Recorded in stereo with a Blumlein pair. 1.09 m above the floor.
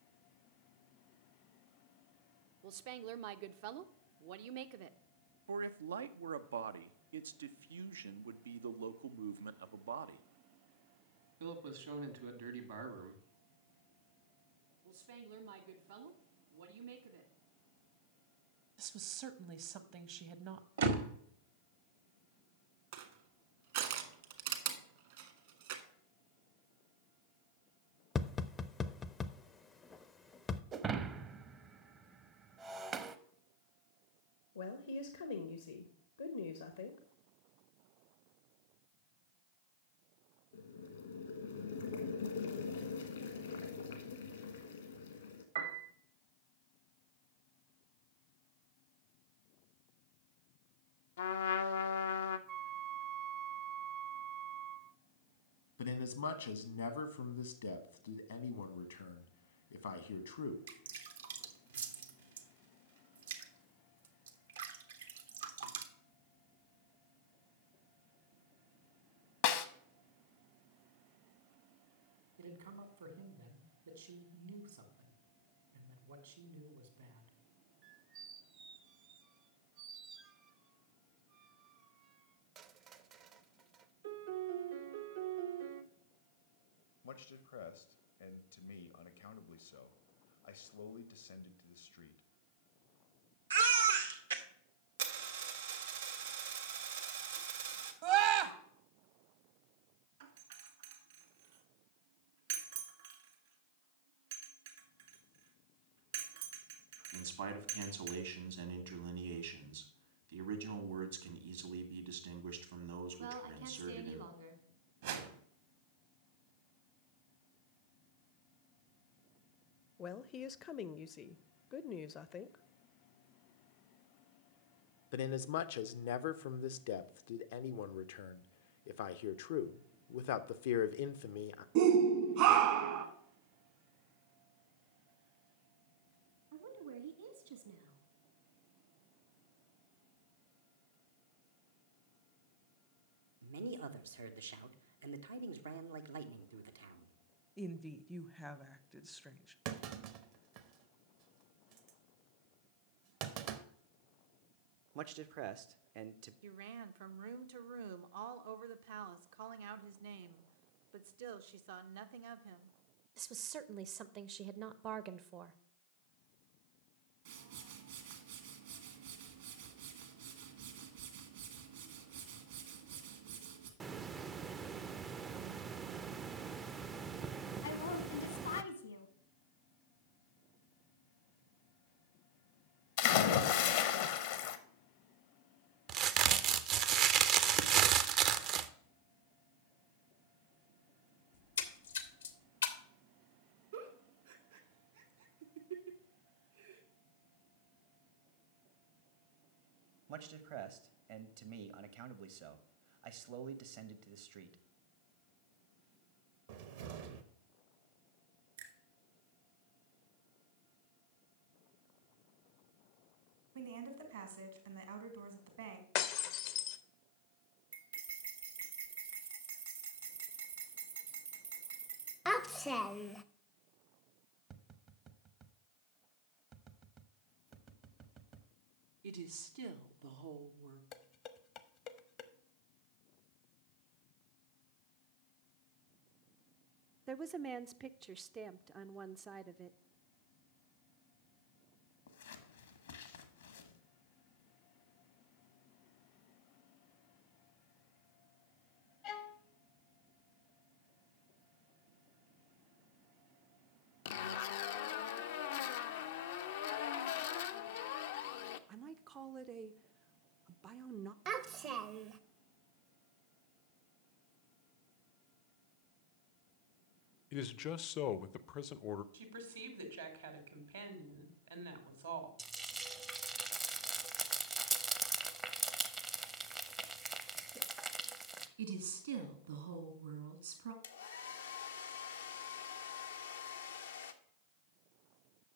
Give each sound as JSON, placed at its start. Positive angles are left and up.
{"t": 2.6, "sound": "a woman speaking", "azimuth_deg": -50, "distance_m": 0.7}
{"t": 5.5, "sound": "a man speaking", "azimuth_deg": -65, "distance_m": 0.5}
{"t": 11.4, "sound": "a man speaking", "azimuth_deg": -65, "distance_m": 1.7}
{"t": 14.8, "sound": "a woman speaking", "azimuth_deg": -65, "distance_m": 1.7}
{"t": 18.8, "sound": "a woman speaking", "azimuth_deg": -40, "distance_m": 1.0}
{"t": 20.8, "sound": "a door slam", "azimuth_deg": -65, "distance_m": 1.5}
{"t": 22.9, "sound": "crushing", "azimuth_deg": -50, "distance_m": 1.4}
{"t": 28.1, "sound": "tapping", "azimuth_deg": 15, "distance_m": 0.6}
{"t": 30.7, "sound": "breaking glass", "azimuth_deg": -20, "distance_m": 0.8}
{"t": 34.5, "sound": "a woman speaking", "azimuth_deg": 70, "distance_m": 0.9}
{"t": 40.5, "sound": "boiling", "azimuth_deg": 65, "distance_m": 1.3}
{"t": 45.5, "sound": "a piano", "azimuth_deg": -65, "distance_m": 1.6}
{"t": 51.2, "sound": "a trumpet", "azimuth_deg": 65, "distance_m": 0.6}
{"t": 52.5, "sound": "a flute", "azimuth_deg": -35, "distance_m": 0.5}
{"t": 55.8, "sound": "a man speaking", "azimuth_deg": 65, "distance_m": 1.2}
{"t": 60.7, "sound": "dripping", "azimuth_deg": -65, "distance_m": 1.0}
{"t": 69.4, "sound": "a snare drum", "azimuth_deg": 50, "distance_m": 0.9}
{"t": 72.4, "sound": "a man speaking", "azimuth_deg": -65, "distance_m": 1.9}
{"t": 77.8, "sound": "a squeak", "azimuth_deg": -30, "distance_m": 0.7}
{"t": 84.0, "sound": "a piano", "azimuth_deg": -60, "distance_m": 0.8}
{"t": 87.0, "sound": "a man speaking", "azimuth_deg": 65, "distance_m": 0.9}
{"t": 93.5, "sound": "a baby crying", "azimuth_deg": -70, "distance_m": 1.1}
{"t": 95.0, "sound": "a dropped coin", "azimuth_deg": -65, "distance_m": 1.4}
{"t": 98.0, "sound": "a scream", "azimuth_deg": -50, "distance_m": 1.1}
{"t": 100.2, "sound": "a doorbell", "azimuth_deg": -55, "distance_m": 1.7}
{"t": 107.1, "sound": "a man speaking", "azimuth_deg": -65, "distance_m": 1.8}
{"t": 113.2, "sound": "a woman speaking", "azimuth_deg": -65, "distance_m": 1.9}
{"t": 115.0, "sound": "a whoosh", "azimuth_deg": -55, "distance_m": 1.4}
{"t": 120.0, "sound": "a woman speaking", "azimuth_deg": 25, "distance_m": 0.6}
{"t": 125.1, "sound": "a man speaking", "azimuth_deg": 55, "distance_m": 0.6}
{"t": 131.8, "sound": "a shout", "azimuth_deg": -45, "distance_m": 1.2}
{"t": 136.5, "sound": "a woman speaking", "azimuth_deg": -60, "distance_m": 1.7}
{"t": 143.4, "sound": "a man speaking", "azimuth_deg": -70, "distance_m": 0.9}
{"t": 147.6, "sound": "a woman speaking", "azimuth_deg": 0, "distance_m": 0.7}
{"t": 149.7, "sound": "a clunk", "azimuth_deg": -45, "distance_m": 0.9}
{"t": 154.9, "sound": "a man speaking", "azimuth_deg": -45, "distance_m": 0.7}
{"t": 156.4, "sound": "a woman speaking", "azimuth_deg": -55, "distance_m": 0.7}
{"t": 163.2, "sound": "a woman speaking", "azimuth_deg": -35, "distance_m": 0.7}
{"t": 167.2, "sound": "a whoosh", "azimuth_deg": -55, "distance_m": 1.6}
{"t": 173.8, "sound": "a hiss", "azimuth_deg": -20, "distance_m": 0.6}
{"t": 177.6, "sound": "a woman speaking", "azimuth_deg": 70, "distance_m": 1.3}
{"t": 183.0, "sound": "a splash", "azimuth_deg": 50, "distance_m": 0.8}
{"t": 185.9, "sound": "a crack", "azimuth_deg": -35, "distance_m": 0.6}
{"t": 191.3, "sound": "a splash", "azimuth_deg": 65, "distance_m": 0.9}
{"t": 193.7, "sound": "a giggle", "azimuth_deg": -60, "distance_m": 1.8}
{"t": 200.1, "sound": "a man speaking", "azimuth_deg": -50, "distance_m": 1.1}
{"t": 206.5, "sound": "a cupboard door", "azimuth_deg": -55, "distance_m": 1.0}
{"t": 208.6, "sound": "a finger snap", "azimuth_deg": -55, "distance_m": 1.8}
{"t": 213.6, "sound": "a woman speaking", "azimuth_deg": -65, "distance_m": 2.0}
{"t": 215.9, "sound": "breaking glass", "azimuth_deg": 45, "distance_m": 0.7}
{"t": 217.7, "sound": "cutlery clinking", "azimuth_deg": -70, "distance_m": 1.6}
{"t": 222.2, "sound": "a child speaking", "azimuth_deg": 0, "distance_m": 0.6}
{"t": 224.5, "sound": "tapping", "azimuth_deg": -30, "distance_m": 0.8}
{"t": 229.0, "sound": "a woman speaking", "azimuth_deg": -65, "distance_m": 0.7}
{"t": 230.9, "sound": "dishes clattering", "azimuth_deg": 30, "distance_m": 0.7}
{"t": 237.1, "sound": "a woman speaking", "azimuth_deg": -20, "distance_m": 0.5}
{"t": 242.1, "sound": "scissors", "azimuth_deg": 65, "distance_m": 1.1}
{"t": 249.0, "sound": "a violin", "azimuth_deg": 40, "distance_m": 0.7}
{"t": 254.1, "sound": "a zipper", "azimuth_deg": 55, "distance_m": 0.6}
{"t": 258.7, "sound": "a woman speaking", "azimuth_deg": -25, "distance_m": 0.6}
{"t": 261.2, "sound": "a child speaking", "azimuth_deg": -30, "distance_m": 0.7}
{"t": 267.3, "sound": "a man speaking", "azimuth_deg": 35, "distance_m": 0.6}
{"t": 269.1, "sound": "a woman speaking", "azimuth_deg": -70, "distance_m": 1.9}
{"t": 272.4, "sound": "frying", "azimuth_deg": -10, "distance_m": 0.7}
{"t": 278.6, "sound": "a woman speaking", "azimuth_deg": -65, "distance_m": 2.0}
{"t": 280.8, "sound": "a hair dryer", "azimuth_deg": 70, "distance_m": 0.6}